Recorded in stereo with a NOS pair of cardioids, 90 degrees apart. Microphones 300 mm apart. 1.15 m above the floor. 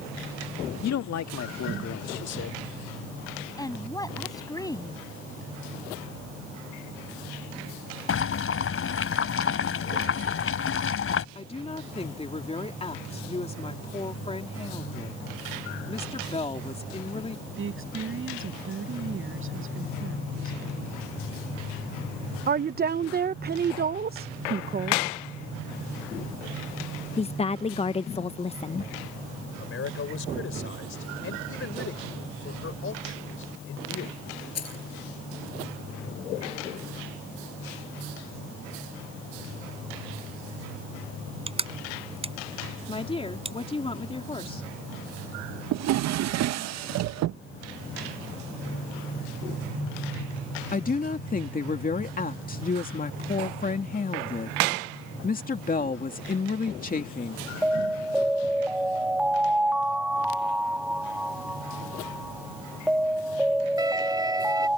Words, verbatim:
You don't like my poor girls, she said. And what a scream. I do not think they were very apt to use my poor friend Hamilton. Mister Bell was inwardly... The experience of thirty years has confirmed this. Are you down there, Penny Dolls? He called. These badly guarded souls listen. America was criticized and even ridiculed for her alternatives in beauty. My dear, what do you want with your horse? I do not think they were very apt to do as my poor friend Hale did. Mister Bell was inwardly chafing.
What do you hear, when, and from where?
0.8 s a man speaking: 65° left; by 2.6 s 55° left
3.6 s a woman speaking: 10° left
8.1 s boiling: 50° left
11.3 s a woman speaking: 20° left
17.6 s a woman speaking: 45° right
22.5 s a woman speaking: 35° right
27.2 s a woman speaking: 20° left
29.6 s a man speaking: 45° left
34.5 s keys jangling: 55° left
41.5 s crushing: 20° right
42.9 s a woman speaking: 20° left
45.7 s a drawer: 65° right
50.7 s a woman speaking: 30° left
57.6 s an alarm: 5° right
63.8 s a violin: 15° right